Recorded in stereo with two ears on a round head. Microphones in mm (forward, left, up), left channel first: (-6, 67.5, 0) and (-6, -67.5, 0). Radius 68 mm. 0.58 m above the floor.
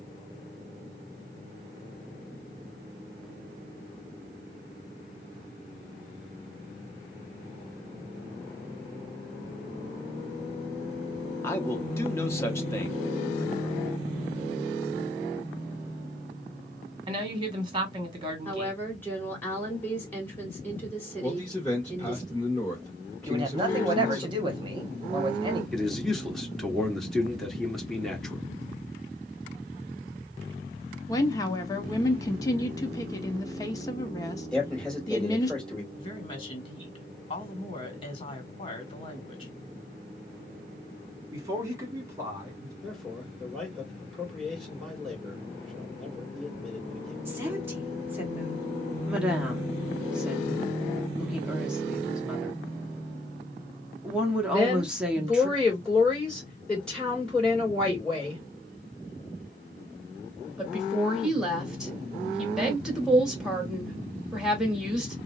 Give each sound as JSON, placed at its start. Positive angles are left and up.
{"t": 11.4, "sound": "a man speaking", "side_deg": 15, "distance_m": 0.8}
{"t": 17.1, "sound": "a woman speaking", "side_deg": -30, "distance_m": 1.3}
{"t": 18.4, "sound": "a woman speaking", "side_deg": 15, "distance_m": 2.0}
{"t": 21.2, "sound": "a man speaking", "side_deg": 10, "distance_m": 1.8}
{"t": 23.3, "sound": "a man speaking", "side_deg": -35, "distance_m": 1.0}
{"t": 25.7, "sound": "a man speaking", "side_deg": 0, "distance_m": 1.2}
{"t": 31.1, "sound": "a woman speaking", "side_deg": 20, "distance_m": 0.6}
{"t": 34.5, "sound": "a man speaking", "side_deg": 5, "distance_m": 2.0}
{"t": 35.9, "sound": "a woman speaking", "side_deg": 35, "distance_m": 1.4}
{"t": 41.3, "sound": "a man speaking", "side_deg": -20, "distance_m": 1.6}
{"t": 42.8, "sound": "a man speaking", "side_deg": 5, "distance_m": 2.5}
{"t": 47.2, "sound": "a woman speaking", "side_deg": -15, "distance_m": 1.8}
{"t": 49.1, "sound": "a woman speaking", "side_deg": -5, "distance_m": 0.8}
{"t": 54.5, "sound": "a woman speaking", "side_deg": 5, "distance_m": 2.5}
{"t": 60.6, "sound": "a woman speaking", "side_deg": -5, "distance_m": 1.7}